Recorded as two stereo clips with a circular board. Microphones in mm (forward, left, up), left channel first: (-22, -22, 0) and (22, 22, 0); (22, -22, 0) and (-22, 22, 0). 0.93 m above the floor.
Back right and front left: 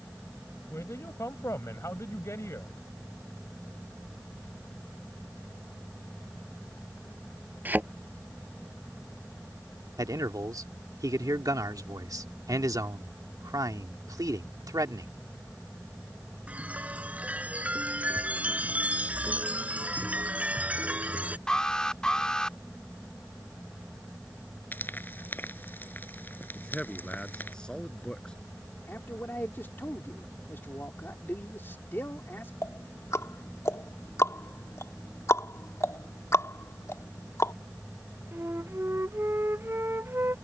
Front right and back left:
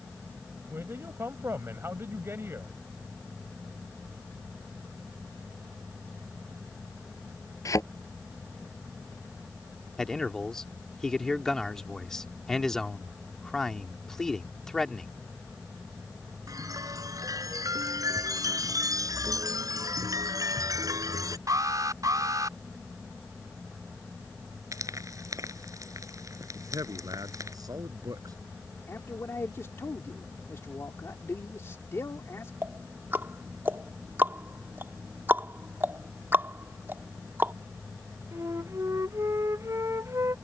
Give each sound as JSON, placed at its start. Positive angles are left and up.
{"t": 0.7, "sound": "a man speaking", "azimuth_deg": -175}
{"t": 7.7, "sound": "a thud", "azimuth_deg": -15}
{"t": 10.0, "sound": "a man speaking", "azimuth_deg": 35}
{"t": 16.5, "sound": "a chime", "azimuth_deg": 110}
{"t": 21.5, "sound": "an alarm", "azimuth_deg": 145}
{"t": 24.7, "sound": "frying", "azimuth_deg": 165}
{"t": 26.6, "sound": "a man speaking", "azimuth_deg": 150}
{"t": 28.9, "sound": "a man speaking", "azimuth_deg": -85}
{"t": 32.6, "sound": "ticking", "azimuth_deg": -170}
{"t": 38.3, "sound": "a flute", "azimuth_deg": 95}